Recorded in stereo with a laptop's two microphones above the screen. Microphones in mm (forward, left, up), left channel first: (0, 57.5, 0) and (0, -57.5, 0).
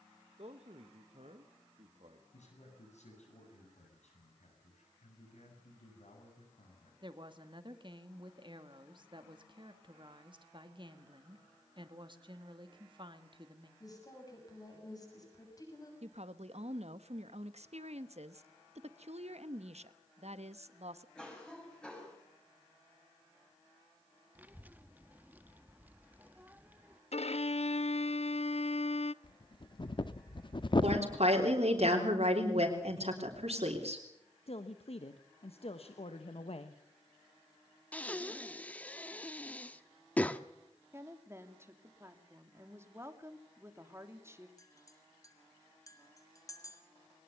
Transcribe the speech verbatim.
Those are easy terms. Because he left with six or eight arrows from the catfish and began to devour the clammer. There was another game with arrows that was characterized by gambling and was generally confined to the men. This delicate politeness is particular. You probably all know from your own experiences the peculiar amnesia, that is, loss of memory. Florence quietly laid down her riding whip and tucked up her sleeves. Still he pleaded, and still she ordered him away. Kenneth then took the platform and was welcomed with a hearty cheer.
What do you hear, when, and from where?
0.4 s a man speaking: 60° right (ahead or behind), 1.5 m; by 2.2 s 65° right (ahead or behind), 2.5 m
2.3 s a man speaking: 85° left, 8 m
7.0 s a woman speaking: 45° right (ahead or behind), 2.5 m
13.8 s a woman speaking: 30° left (ahead or behind), 7 m
16.0 s a woman speaking: 70° right (ahead or behind), 1.2 m
21.1 s a cough: 5° left (ahead or behind), 6.5 m
24.4 s a child speaking: 15° right (ahead or behind), 1.0 m
27.1 s a violin: 65° left (ahead or behind), 0.7 m
29.2 s breathing: 45° left (ahead or behind), 0.7 m
30.8 s a woman speaking: 65° right (ahead or behind), 3.5 m
34.5 s a man speaking: 60° left (ahead or behind), 1.3 m
37.9 s breathing: 10° left (ahead or behind), 0.8 m
40.9 s a woman speaking: 20° right (ahead or behind), 3 m
44.6 s a clink: 30° left (ahead or behind), 1.6 m